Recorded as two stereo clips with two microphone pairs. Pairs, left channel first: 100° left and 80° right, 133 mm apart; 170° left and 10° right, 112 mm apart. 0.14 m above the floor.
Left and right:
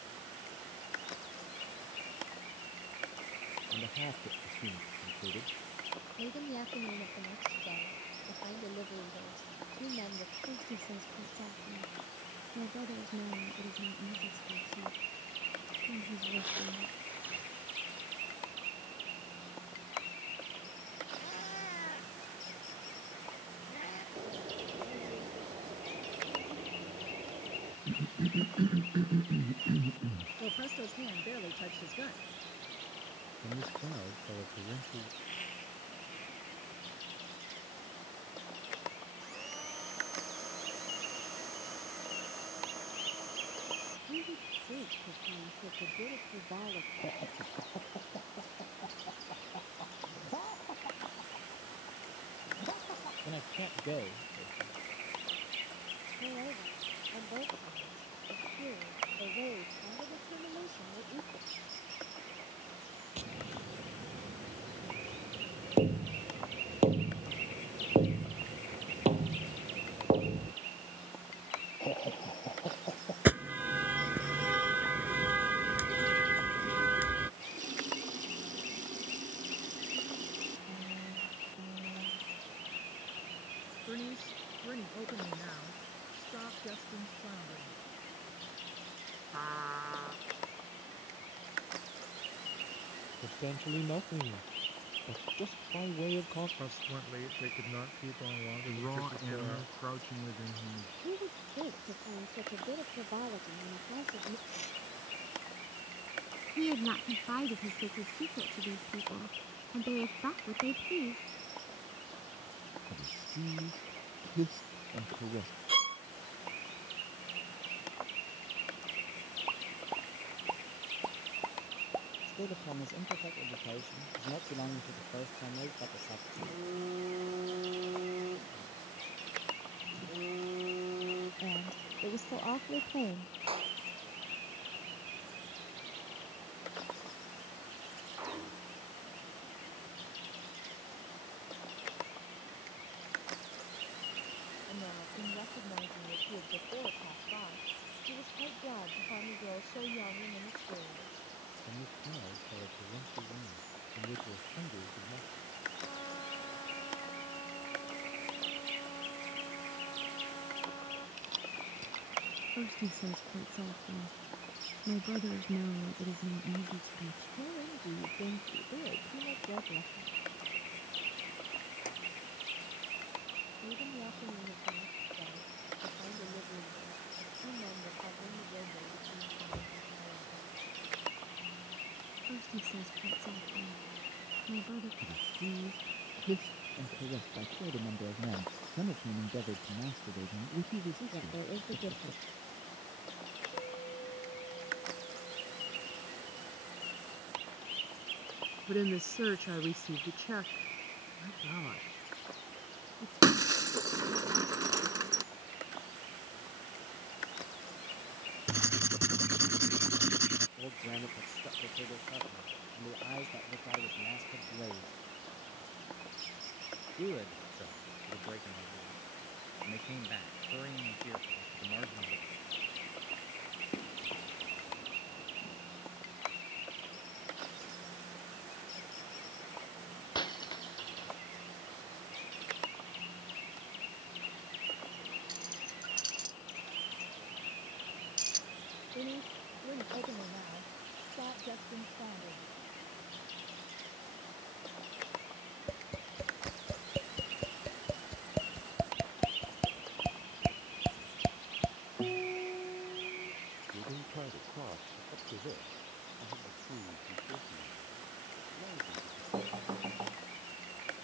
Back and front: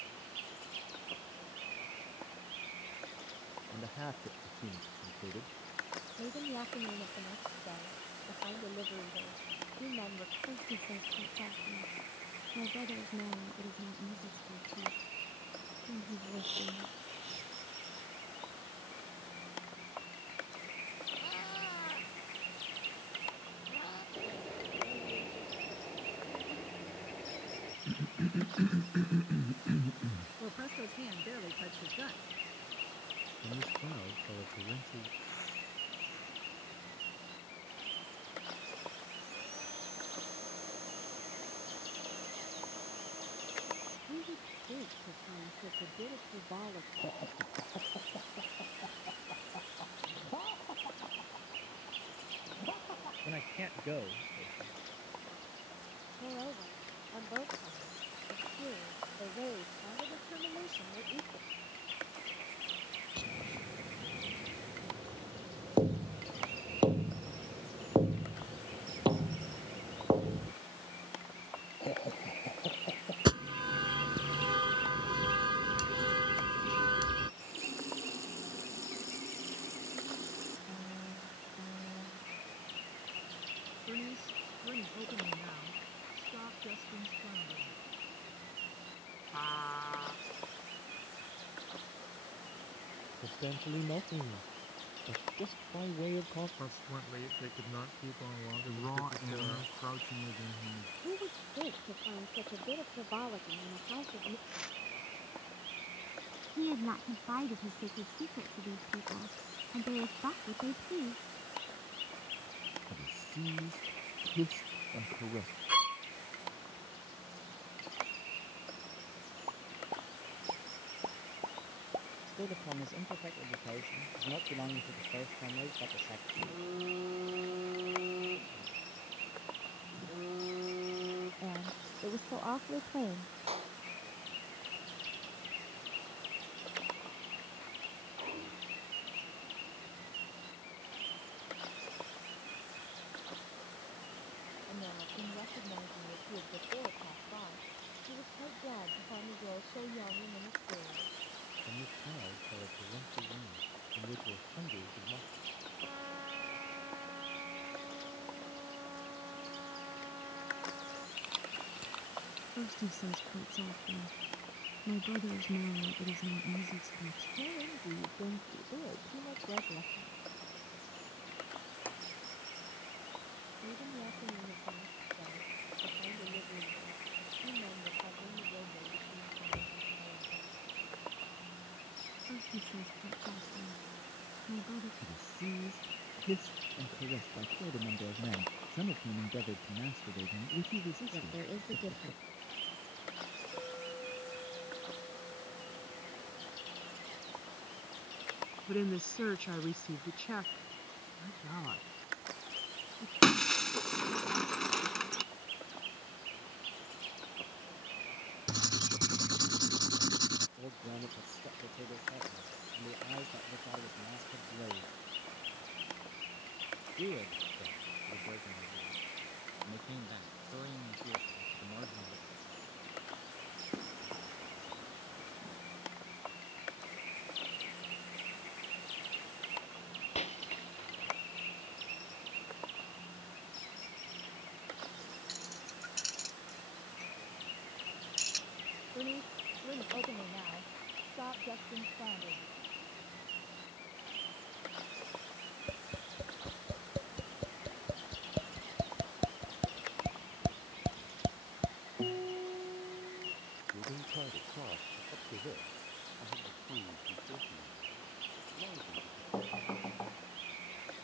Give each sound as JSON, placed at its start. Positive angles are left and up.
{"t": 3.7, "sound": "a man speaking", "azimuth_deg": 85}
{"t": 6.2, "sound": "a woman speaking", "azimuth_deg": 95}
{"t": 10.5, "sound": "a woman speaking", "azimuth_deg": -85}
{"t": 16.4, "sound": "laughter", "azimuth_deg": -5}
{"t": 21.2, "sound": "a cat meowing", "azimuth_deg": 125}
{"t": 24.1, "sound": "a bird", "azimuth_deg": -110}
{"t": 27.9, "sound": "a cough", "azimuth_deg": -95}
{"t": 30.4, "sound": "a woman speaking", "azimuth_deg": 60}
{"t": 33.4, "sound": "a man speaking", "azimuth_deg": -150}
{"t": 35.2, "sound": "laughter", "azimuth_deg": 110}
{"t": 39.2, "sound": "a blender", "azimuth_deg": 10}
{"t": 44.1, "sound": "a woman speaking", "azimuth_deg": -55}
{"t": 47.0, "sound": "laughter", "azimuth_deg": 130}
{"t": 53.2, "sound": "a man speaking", "azimuth_deg": 60}
{"t": 56.2, "sound": "a woman speaking", "azimuth_deg": -100}
{"t": 63.2, "sound": "tapping", "azimuth_deg": -55}
{"t": 71.8, "sound": "laughter", "azimuth_deg": 145}
{"t": 73.2, "sound": "an alarm", "azimuth_deg": -10}
{"t": 77.4, "sound": "a running tap", "azimuth_deg": -75}
{"t": 80.7, "sound": "an alarm", "azimuth_deg": -105}
{"t": 83.9, "sound": "a woman speaking", "azimuth_deg": 15}
{"t": 89.3, "sound": "a trumpet", "azimuth_deg": -145}
{"t": 93.2, "sound": "a man speaking", "azimuth_deg": 135}
{"t": 96.6, "sound": "a man speaking", "azimuth_deg": -140}
{"t": 98.6, "sound": "a man speaking", "azimuth_deg": 150}
{"t": 101.0, "sound": "a woman speaking", "azimuth_deg": -90}
{"t": 104.5, "sound": "tearing paper", "azimuth_deg": 70}
{"t": 106.6, "sound": "a woman speaking", "azimuth_deg": 30}
{"t": 112.9, "sound": "a man speaking", "azimuth_deg": -70}
{"t": 115.7, "sound": "a violin", "azimuth_deg": -85}
{"t": 119.5, "sound": "a pop", "azimuth_deg": -10}
{"t": 122.3, "sound": "a man speaking", "azimuth_deg": 75}
{"t": 126.3, "sound": "a phone buzzing", "azimuth_deg": -45}
{"t": 131.4, "sound": "a woman speaking", "azimuth_deg": 65}
{"t": 133.5, "sound": "a clap", "azimuth_deg": -35}
{"t": 138.2, "sound": "a clunk", "azimuth_deg": -10}
{"t": 144.7, "sound": "a woman speaking", "azimuth_deg": 140}
{"t": 151.7, "sound": "a man speaking", "azimuth_deg": 85}
{"t": 155.8, "sound": "a trumpet", "azimuth_deg": 45}
{"t": 161.2, "sound": "keys jangling", "azimuth_deg": -90}
{"t": 162.6, "sound": "a woman speaking", "azimuth_deg": -155}
{"t": 167.4, "sound": "a woman speaking", "azimuth_deg": 120}
{"t": 171.8, "sound": "a drawer", "azimuth_deg": 95}
{"t": 173.6, "sound": "a woman speaking", "azimuth_deg": -35}
{"t": 179.5, "sound": "a cupboard door", "azimuth_deg": 40}
{"t": 182.3, "sound": "a woman speaking", "azimuth_deg": -135}
{"t": 185.0, "sound": "a man speaking", "azimuth_deg": -130}
{"t": 191.1, "sound": "a woman speaking", "azimuth_deg": 75}
{"t": 193.5, "sound": "a clink", "azimuth_deg": 90}
{"t": 198.7, "sound": "a woman speaking", "azimuth_deg": -125}
{"t": 203.2, "sound": "breaking glass", "azimuth_deg": -115}
{"t": 208.5, "sound": "writing", "azimuth_deg": -20}
{"t": 210.6, "sound": "a man speaking", "azimuth_deg": 10}
{"t": 217.0, "sound": "a man speaking", "azimuth_deg": -5}
{"t": 223.7, "sound": "running footsteps", "azimuth_deg": 55}
{"t": 230.2, "sound": "breaking glass", "azimuth_deg": 155}
{"t": 235.3, "sound": "keys jangling", "azimuth_deg": -105}
{"t": 238.9, "sound": "a woman speaking", "azimuth_deg": -85}
{"t": 245.7, "sound": "tapping", "azimuth_deg": 20}
{"t": 252.0, "sound": "a guitar", "azimuth_deg": 25}
{"t": 253.7, "sound": "a man speaking", "azimuth_deg": -35}
{"t": 255.1, "sound": "a man speaking", "azimuth_deg": -75}
{"t": 259.3, "sound": "knocking", "azimuth_deg": -130}